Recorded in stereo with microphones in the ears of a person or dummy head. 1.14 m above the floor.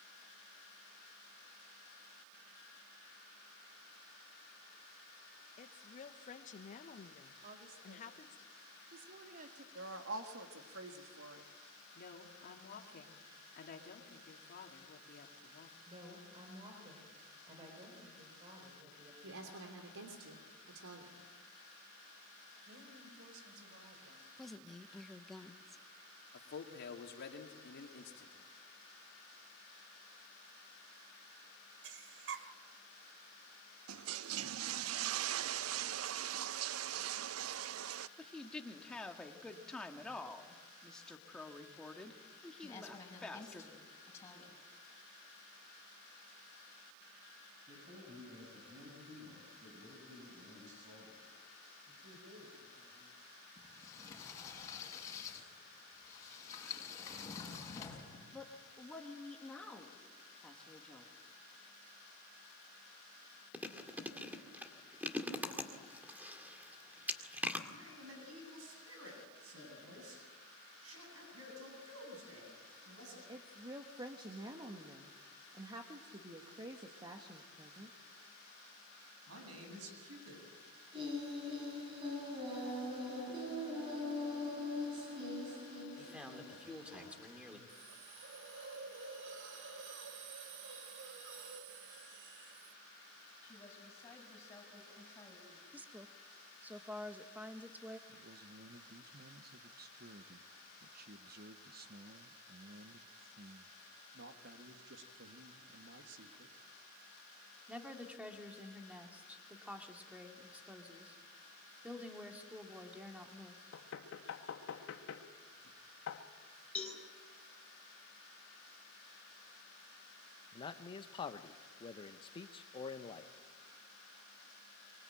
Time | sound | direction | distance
5.6 | a woman speaking | 30° left (ahead or behind) | 1.3 m
7.4 | a woman speaking | 50° right (ahead or behind) | 2.5 m
9.8 | a woman speaking | 75° right (ahead or behind) | 2.5 m
11.9 | a woman speaking | 40° left (ahead or behind) | 3 m
15.9 | a woman speaking | 30° right (ahead or behind) | 5 m
19.2 | a woman speaking | 80° right | 3 m
22.7 | a woman speaking | 60° right (ahead or behind) | 5.5 m
24.4 | a woman speaking | 5° left (ahead or behind) | 1.1 m
26.3 | a man speaking | 50° left (ahead or behind) | 3 m
31.8 | breathing | 70° right (ahead or behind) | 2.0 m
33.9 | a toilet flushing | 80° right | 0.5 m
38.2 | a woman speaking | 5° right (ahead or behind) | 1.8 m
42.6 | a woman speaking | 20° left (ahead or behind) | 6.5 m
47.7 | a man speaking | 35° right (ahead or behind) | 6.5 m
51.9 | a man speaking | 75° right (ahead or behind) | 5 m
53.6 | a sliding door | 25° left (ahead or behind) | 6.5 m
58.3 | a woman speaking | centre (ahead or behind) | 2 m
63.5 | chewing | 5° right (ahead or behind) | 2.0 m
67.7 | a man speaking | 85° right | 8.5 m
73.3 | a woman speaking | 30° right (ahead or behind) | 1.7 m
79.3 | a man speaking | 85° right | 8 m
80.9 | singing | 25° right (ahead or behind) | 8.5 m
86.0 | a man speaking | 10° right (ahead or behind) | 3 m
87.7 | a hiss | 75° right (ahead or behind) | 2 m
93.4 | a woman speaking | 20° left (ahead or behind) | 6.5 m
95.7 | a woman speaking | 5° right (ahead or behind) | 1.4 m
98.1 | a man speaking | 55° right (ahead or behind) | 1.1 m
104.1 | a man speaking | 65° right (ahead or behind) | 2 m
107.7 | a woman speaking | 15° right (ahead or behind) | 2.5 m
113.7 | knocking | 60° left (ahead or behind) | 1.3 m
116.8 | a cowbell | 10° left (ahead or behind) | 8.5 m
120.5 | a man speaking | 20° left (ahead or behind) | 1.0 m